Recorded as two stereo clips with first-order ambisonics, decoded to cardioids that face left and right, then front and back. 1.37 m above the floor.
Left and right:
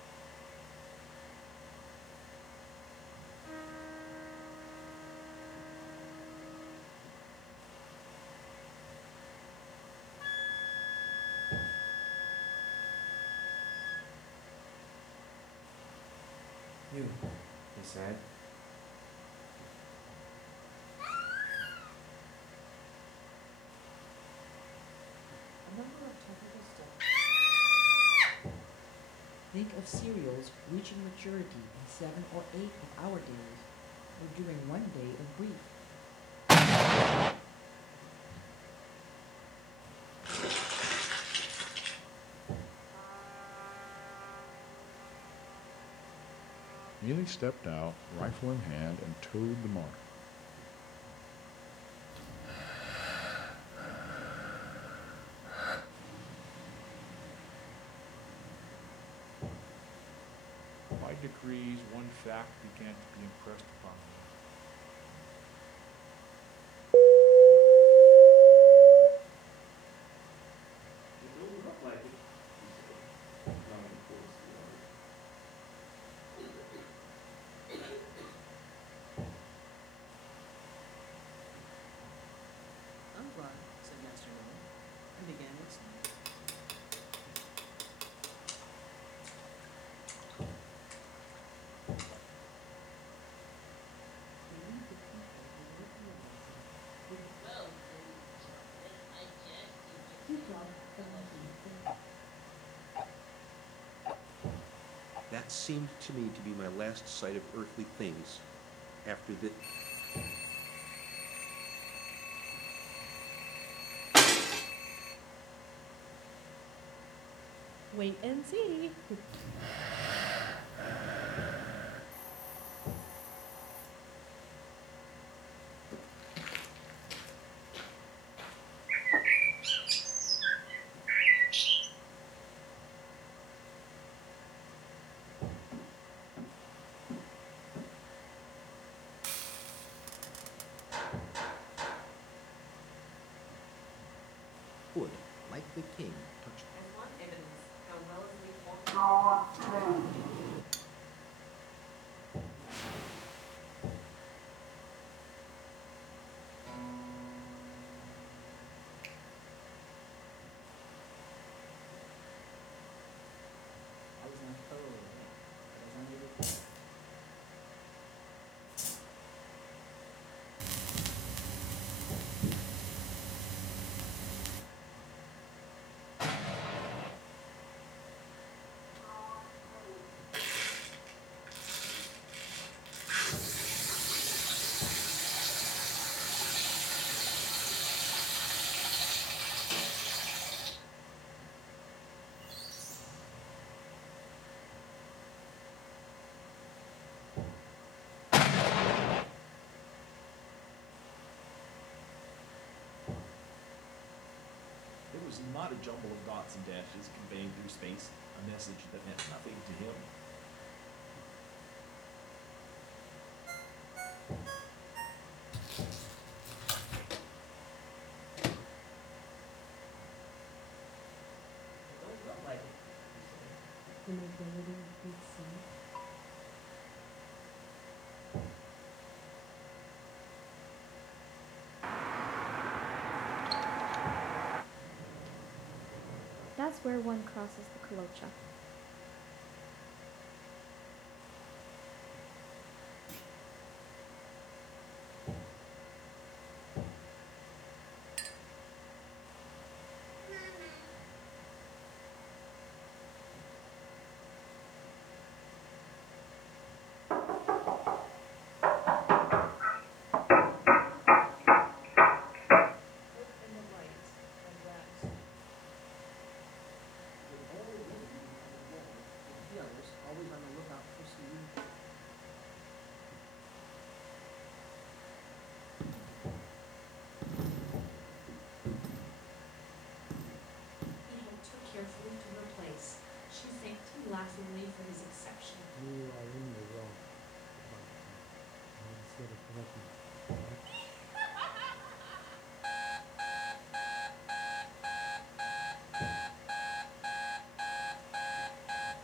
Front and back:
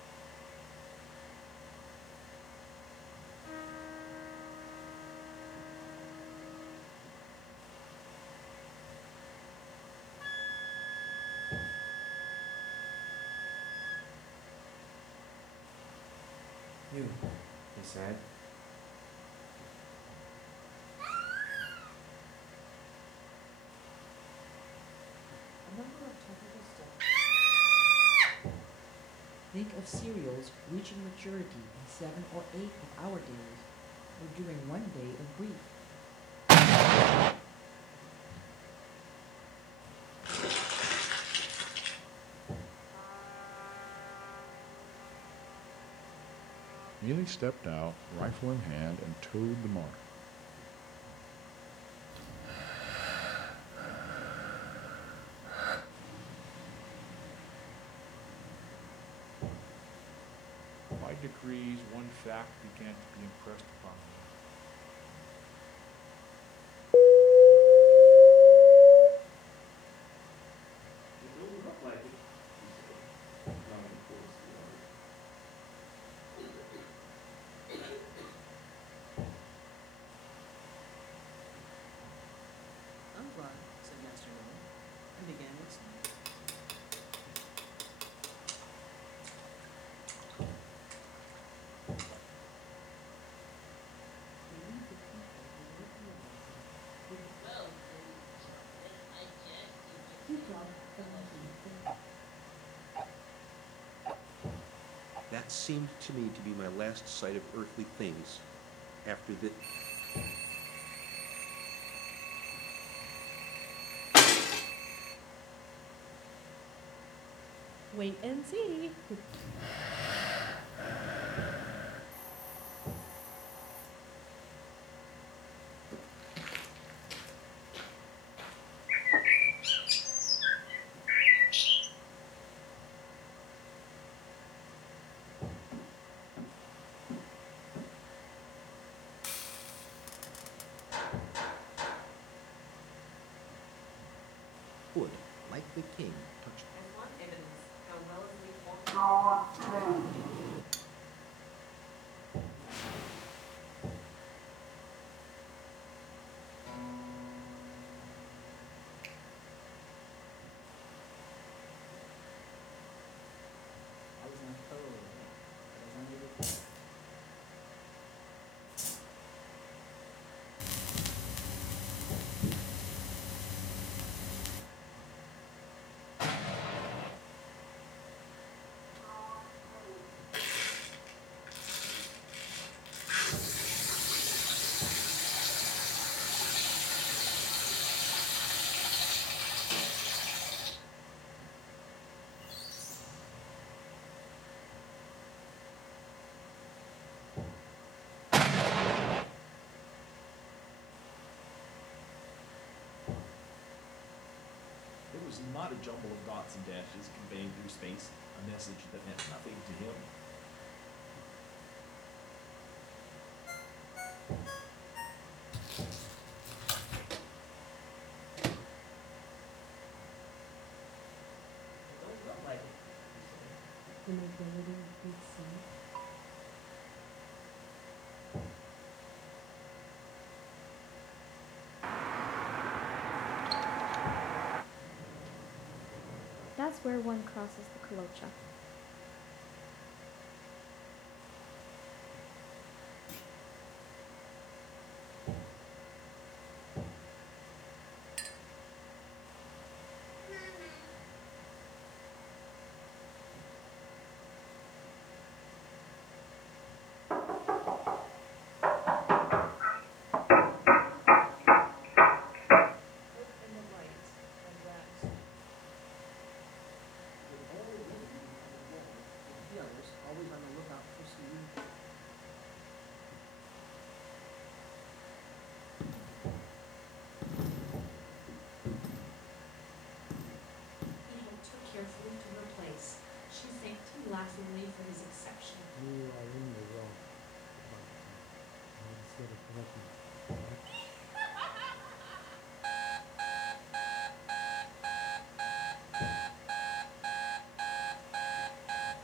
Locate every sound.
3.4 s a trumpet: 10° left, 6 m
10.2 s a flute: 65° left, 2.5 m
16.9 s a man speaking: 145° right, 1.6 m
21.0 s a baby crying: 120° left, 2.5 m
25.7 s a woman speaking: 75° right, 2.5 m
27.0 s a scream: 140° left, 2 m
29.5 s a woman speaking: 85° left, 1.1 m
36.5 s an explosion: straight behind, 0.6 m
38.3 s crumpling: 15° left, 4.5 m
42.9 s a trumpet: 25° right, 3.5 m
47.0 s a man speaking: 140° left, 0.6 m
52.1 s breathing: 170° left, 3 m
55.9 s an explosion: 25° right, 5 m
61.0 s a man speaking: 125° right, 1.2 m
66.9 s an alarm: 50° right, 0.6 m
71.2 s a man speaking: 60° left, 3.5 m
76.3 s a cough: 15° left, 5.5 m
83.1 s a man speaking: 130° right, 1.5 m
86.0 s ticking: 130° right, 1.7 m
88.5 s a splash: 150° left, 1.7 m
94.5 s a man speaking: 70° right, 2 m
97.4 s laughter: 15° left, 5.5 m
100.3 s a woman speaking: 125° left, 2.5 m
101.8 s ticking: 115° left, 0.5 m
105.3 s a man speaking: 145° right, 0.9 m
109.6 s a phone ringing: 140° left, 2.5 m
114.1 s breaking glass: 5° right, 1.6 m
117.9 s a woman speaking: 110° right, 0.8 m
119.3 s breathing: 45° right, 2.5 m
122.1 s a hiss: 55° left, 3 m
125.9 s footsteps: 105° left, 1.6 m; by 128.6 s 40° left, 3 m
128.9 s a bird: 25° right, 0.9 m
135.7 s footsteps: 30° left, 6.5 m
139.2 s frying: 60° right, 0.7 m
140.9 s a gunshot: 20° right, 6.5 m
144.9 s a man speaking: 170° left, 1.0 m
146.7 s a woman speaking: 35° left, 4.5 m
148.9 s a sliding door: 125° right, 0.7 m
150.7 s a bell: 135° right, 0.7 m
152.5 s a whoosh: 5° left, 0.6 m
156.7 s a guitar: 10° right, 3.5 m
159.0 s a finger snap: 135° right, 1.6 m
164.2 s a man speaking: 50° right, 1.9 m
166.4 s crumpling: 60° left, 4 m
170.6 s a thud: 40° right, 2 m
176.2 s an explosion: 20° left, 4.5 m
178.9 s a sliding door: 125° left, 1.2 m
180.3 s crushing: 25° right, 4 m
183.3 s a running tap: 15° right, 5 m
189.7 s a snare drum: 35° left, 6 m
192.3 s a squeak: 25° right, 4 m
198.3 s an explosion: 110° left, 0.8 m
205.1 s a man speaking: 60° right, 1.7 m
209.1 s dripping: 110° right, 2 m
213.5 s a ringtone: 50° right, 1.1 m
215.5 s sawing: 35° left, 3.5 m
217.1 s a microwave: 125° left, 0.5 m
221.9 s a man speaking: 10° left, 5 m
224.1 s a woman speaking: straight behind, 1.3 m
225.9 s a bell: 160° left, 0.7 m
231.8 s a doorbell: 145° right, 0.5 m
234.7 s snoring: 75° right, 2.5 m
236.6 s a woman speaking: 45° right, 0.5 m
243.1 s a clunk: 15° right, 1.3 m
248.2 s a clink: 115° right, 1.2 m
250.2 s a child speaking: 75° right, 3 m
257.1 s knocking: 100° right, 0.7 m
259.3 s hammering: 30° left, 5.5 m
263.1 s a woman speaking: 130° left, 3.5 m
267.2 s a man speaking: 20° left, 3.5 m
269.5 s a man speaking: 145° right, 2.5 m
271.6 s a snare drum: 75° right, 1.4 m
275.8 s a dropped coin: 40° right, 1.4 m
281.1 s a woman speaking: 30° left, 5 m
285.7 s a man speaking: 10° right, 0.9 m
290.7 s laughter: 120° right, 4 m
292.6 s an alarm clock: 175° left, 0.6 m